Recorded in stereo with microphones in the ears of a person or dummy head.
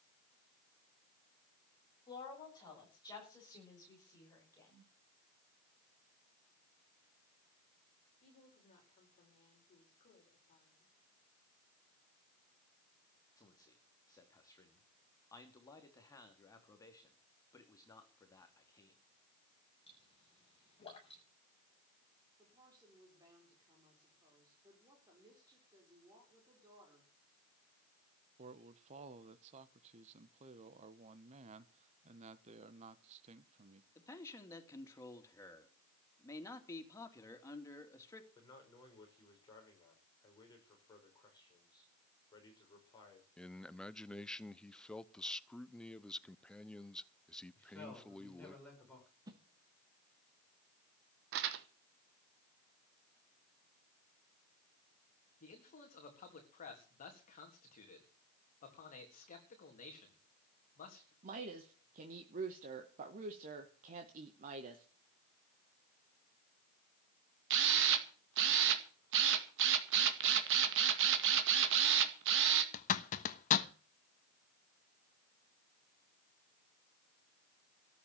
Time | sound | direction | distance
2.1 | a woman speaking | 25° left (ahead or behind) | 7.5 m
8.2 | a woman speaking | 40° left (ahead or behind) | 6.5 m
13.4 | a man speaking | 20° left (ahead or behind) | 2.5 m
19.9 | a pop | 30° left (ahead or behind) | 6.5 m
22.4 | a woman speaking | 20° right (ahead or behind) | 5.5 m
28.4 | a man speaking | 35° right (ahead or behind) | 1.1 m
34.0 | a man speaking | 20° left (ahead or behind) | 2.5 m
38.4 | a man speaking | 25° left (ahead or behind) | 5.5 m
43.4 | a man speaking | 10° left (ahead or behind) | 0.8 m
47.5 | a man speaking | 10° left (ahead or behind) | 7 m
49.3 | a whoosh | 20° right (ahead or behind) | 1.1 m
51.3 | crumpling | 55° right (ahead or behind) | 0.9 m
55.4 | a man speaking | 45° left (ahead or behind) | 3.5 m
61.2 | a woman speaking | 40° right (ahead or behind) | 1.1 m
67.5 | a drill | 70° right (ahead or behind) | 1.8 m
72.7 | a zipper | 45° left (ahead or behind) | 1.2 m